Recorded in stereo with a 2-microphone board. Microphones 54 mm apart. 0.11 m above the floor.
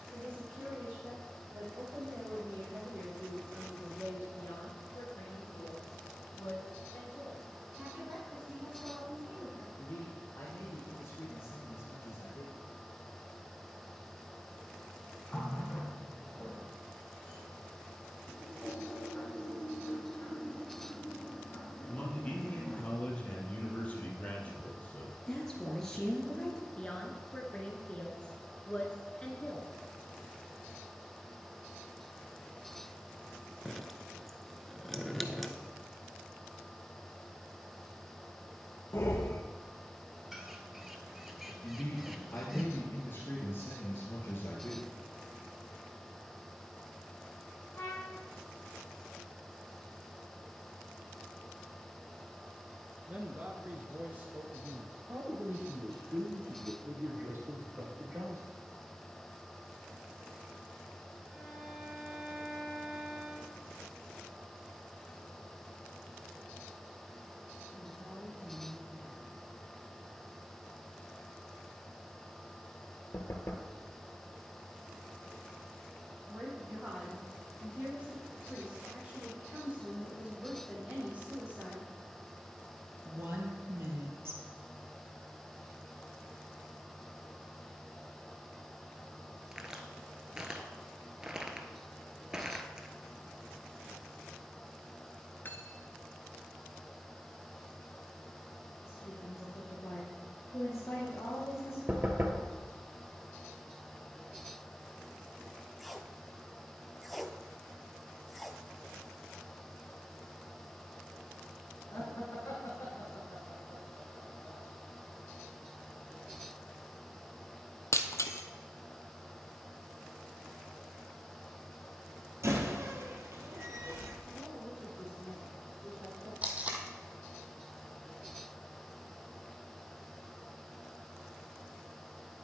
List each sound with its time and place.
0.1 s a woman speaking: 45° right (ahead or behind), 5 m
4.3 s a woman speaking: 55° left (ahead or behind), 4 m
7.8 s a woman speaking: 35° right (ahead or behind), 4.5 m
9.8 s a man speaking: 45° left (ahead or behind), 3.5 m
15.3 s a running tap: 20° left (ahead or behind), 3 m
21.9 s a man speaking: 25° left (ahead or behind), 2.5 m
25.3 s a woman speaking: 10° left (ahead or behind), 1.7 m
26.8 s a woman speaking: 20° left (ahead or behind), 1.3 m
33.6 s dripping: centre (ahead or behind), 0.7 m
38.9 s breathing: 55° left (ahead or behind), 1.0 m
40.3 s a bird: 5° right (ahead or behind), 0.9 m
41.6 s a man speaking: 45° left (ahead or behind), 2 m
47.8 s a trumpet: 35° left (ahead or behind), 3 m
53.1 s a man speaking: 30° right (ahead or behind), 1.2 m
55.1 s a man speaking: 50° right (ahead or behind), 4 m
61.3 s a violin: 5° right (ahead or behind), 1.9 m
67.7 s a woman speaking: centre (ahead or behind), 2.5 m
73.1 s knocking: 50° left (ahead or behind), 1.2 m
76.3 s a woman speaking: 25° right (ahead or behind), 4.5 m
83.0 s a woman speaking: 50° right (ahead or behind), 3 m
89.5 s a crack: 10° right (ahead or behind), 1.0 m
95.5 s cutlery clinking: 40° left (ahead or behind), 1.0 m
98.8 s a woman speaking: 45° left (ahead or behind), 4 m
101.9 s knocking: 35° right (ahead or behind), 1.5 m
105.8 s tape being pulled: centre (ahead or behind), 0.6 m
111.9 s laughter: 75° left (ahead or behind), 4.5 m
117.9 s breaking glass: 65° left (ahead or behind), 0.7 m
122.4 s a door slam: 60° right (ahead or behind), 1.6 m
124.2 s a woman speaking: 25° right (ahead or behind), 5 m
126.4 s tape being pulled: 30° right (ahead or behind), 1.4 m